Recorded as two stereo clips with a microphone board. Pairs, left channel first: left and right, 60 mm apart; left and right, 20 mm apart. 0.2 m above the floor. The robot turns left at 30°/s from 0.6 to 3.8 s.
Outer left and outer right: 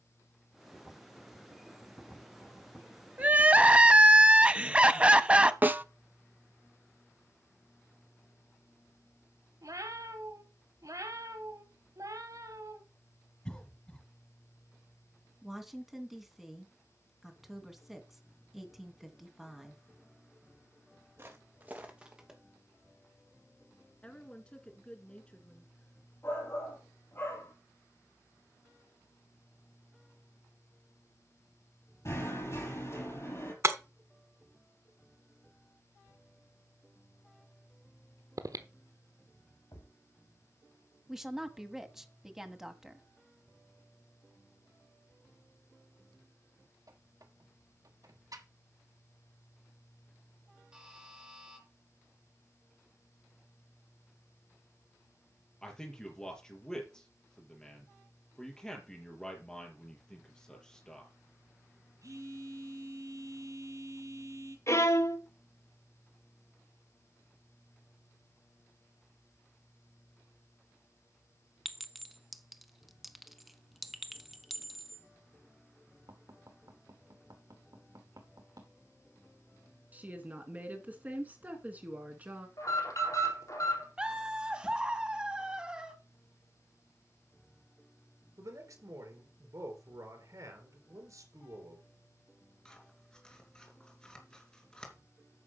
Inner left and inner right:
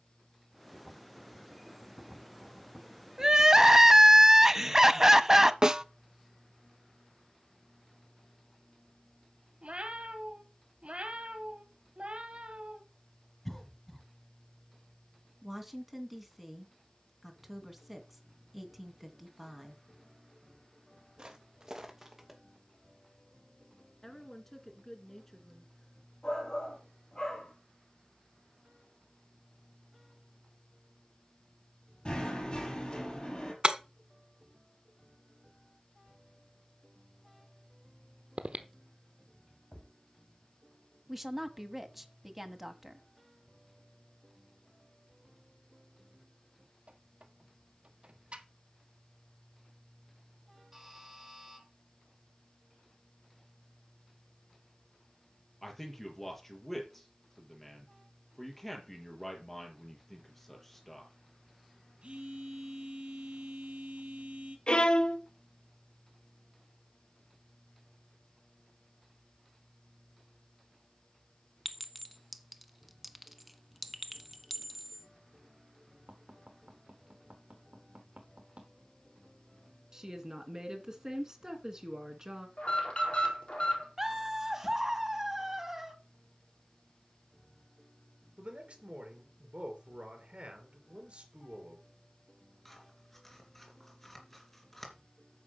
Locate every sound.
3.2 s crying: 30° right (ahead or behind), 0.7 m; by 5.5 s 20° right (ahead or behind), 0.7 m
5.6 s a snare drum: 35° right (ahead or behind), 0.5 m
9.6 s a cat meowing: 70° right (ahead or behind), 1.7 m
13.4 s a cough: 15° left (ahead or behind), 1.6 m
15.4 s a woman speaking: 5° right (ahead or behind), 2 m
21.2 s footsteps: 45° right (ahead or behind), 3 m; by 22.4 s 10° right (ahead or behind), 3 m
24.0 s a woman speaking: 20° left (ahead or behind), 2 m
26.2 s a shout: 40° left (ahead or behind), 6 m
32.0 s knocking: 50° left (ahead or behind), 6 m
33.6 s breaking glass: 55° right (ahead or behind), 1.3 m
38.4 s breathing: 80° right, 1.1 m
39.7 s a thud: 85° left, 3 m
41.1 s a woman speaking: 10° right (ahead or behind), 1.1 m
46.9 s a squeak: 75° right (ahead or behind), 1.4 m
50.7 s a buzzer: 15° right (ahead or behind), 3.5 m
55.6 s a man speaking: 10° left (ahead or behind), 4 m
62.0 s a phone buzzing: 65° right (ahead or behind), 3.5 m
64.7 s a violin: 55° left (ahead or behind), 1.0 m
71.7 s a clink: 5° right (ahead or behind), 1.0 m
76.1 s tapping: 80° right, 3 m
79.9 s a woman speaking: 30° right (ahead or behind), 1.8 m
82.6 s an alarm: 60° left (ahead or behind), 4.5 m
84.0 s laughter: 15° right (ahead or behind), 1.6 m
88.4 s a man speaking: 70° right (ahead or behind), 4 m
92.7 s scissors: 10° left (ahead or behind), 2.5 m